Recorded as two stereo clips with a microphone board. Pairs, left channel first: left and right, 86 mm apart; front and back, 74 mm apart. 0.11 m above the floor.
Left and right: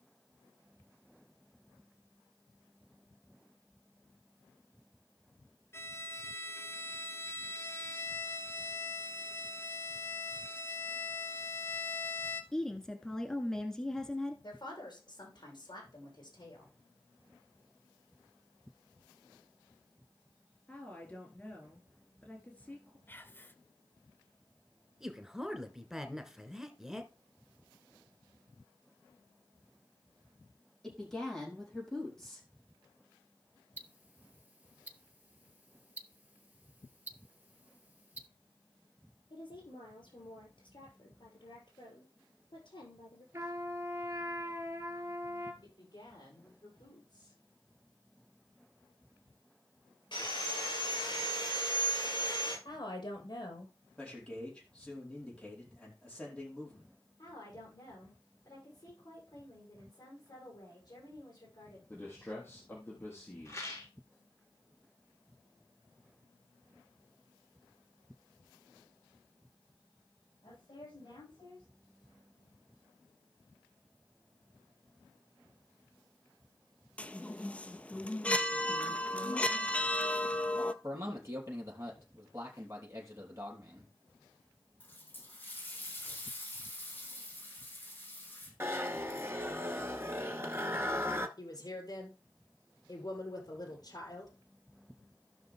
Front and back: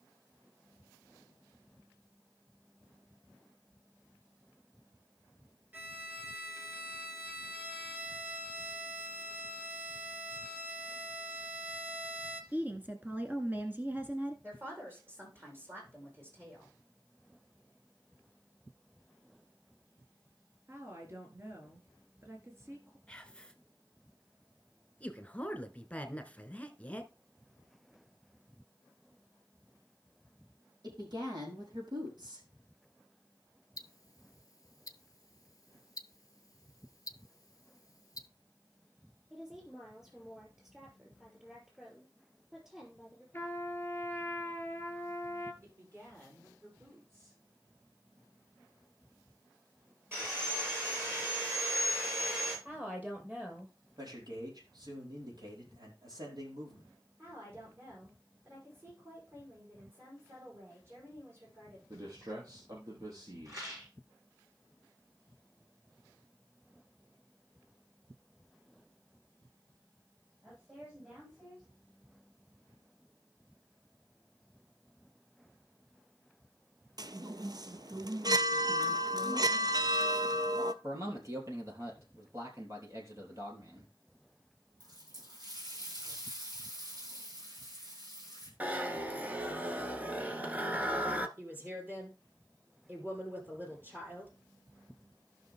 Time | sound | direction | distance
5.7 | a violin | 125° left | 1.3 m
12.5 | a woman speaking | 165° left | 1.2 m
14.4 | a woman speaking | 120° left | 5 m
20.7 | a woman speaking | 155° left | 1.8 m
23.1 | whispering | 60° left | 1.2 m
25.0 | a man speaking | 20° right | 1.1 m
30.8 | a woman speaking | 175° left | 5 m
33.8 | ticking | 25° right | 0.6 m
39.3 | a woman speaking | 100° left | 6 m
43.3 | a trumpet | 55° right | 2 m
45.6 | a woman speaking | 125° left | 8.5 m
50.1 | sawing | 120° left | 8 m
52.6 | a woman speaking | 110° left | 3 m
54.0 | a man speaking | 165° left | 4.5 m
57.2 | a woman speaking | 125° left | 6.5 m
61.9 | a man speaking | 155° left | 3 m
63.5 | a rattle | 145° left | 6.5 m
70.4 | a woman speaking | 115° left | 9 m
77.0 | a chime | 165° left | 0.5 m
80.8 | a man speaking | 140° right | 3 m
84.8 | a running tap | 160° left | 3.5 m
88.6 | a zipper | 125° right | 1.0 m
91.4 | a woman speaking | 120° left | 2.5 m